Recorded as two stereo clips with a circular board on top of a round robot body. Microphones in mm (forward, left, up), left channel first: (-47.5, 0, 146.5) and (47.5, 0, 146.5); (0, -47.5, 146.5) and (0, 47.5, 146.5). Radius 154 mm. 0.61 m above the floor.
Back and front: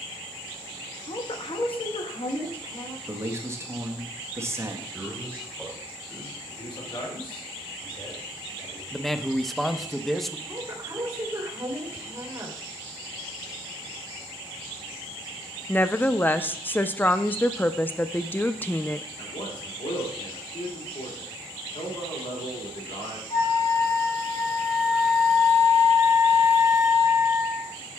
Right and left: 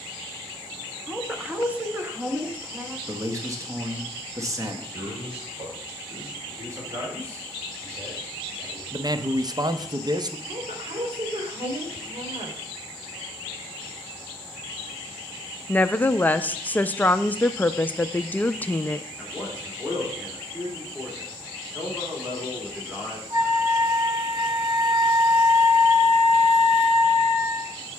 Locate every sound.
1.1 s a woman speaking: 170° left, 0.9 m; by 3.0 s 155° left, 2 m
3.1 s a man speaking: 50° left, 1.6 m
4.9 s a man speaking: 110° left, 3.5 m
6.5 s a man speaking: 145° left, 2.5 m
8.9 s a man speaking: 95° left, 0.8 m
10.5 s a woman speaking: 65° left, 3 m
15.7 s a woman speaking: 140° right, 0.6 m
19.2 s a man speaking: 165° left, 3 m
23.3 s a flute: 135° left, 3 m